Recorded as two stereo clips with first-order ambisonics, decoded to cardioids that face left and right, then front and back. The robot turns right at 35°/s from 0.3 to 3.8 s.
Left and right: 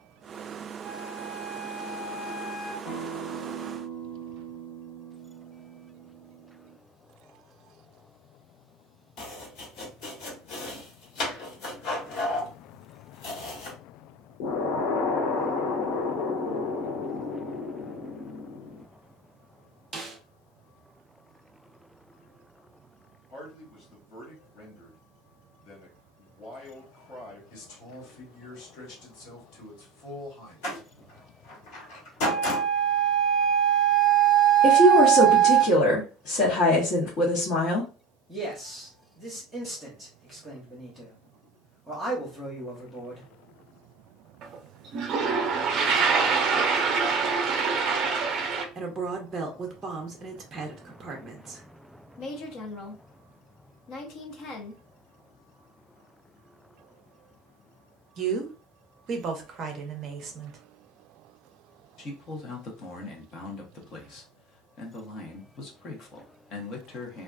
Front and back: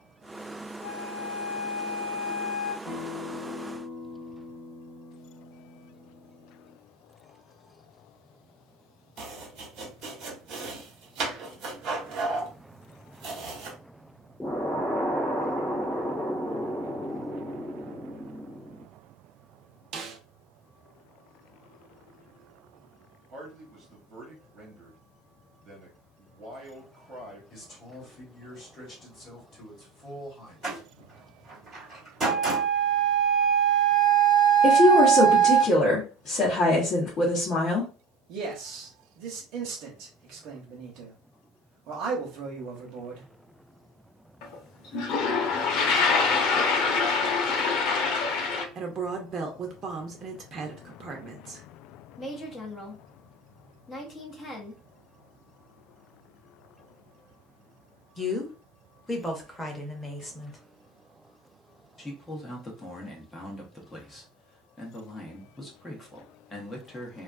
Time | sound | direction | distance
0.8 | a flute | 20° right | 1.0 m
2.9 | a guitar | 70° left | 1.4 m
9.2 | chopping | 135° left | 1.1 m
14.4 | an explosion | 85° left | 0.7 m
19.9 | a snare drum | 155° right | 0.5 m
23.3 | a man speaking | 130° left | 1.4 m
27.5 | a man speaking | 70° left | 1.4 m
30.6 | a door slam | 105° left | 1.6 m
32.2 | a flute | 45° left | 1.7 m
34.6 | a woman speaking | 55° left | 1.0 m
38.3 | a man speaking | 170° right | 0.9 m
44.4 | a toilet flushing | 35° right | 0.6 m
48.8 | a woman speaking | 150° right | 0.5 m
52.2 | a woman speaking | 70° left | 0.7 m
58.2 | a woman speaking | 75° right | 0.6 m
62.0 | a man speaking | 70° left | 0.8 m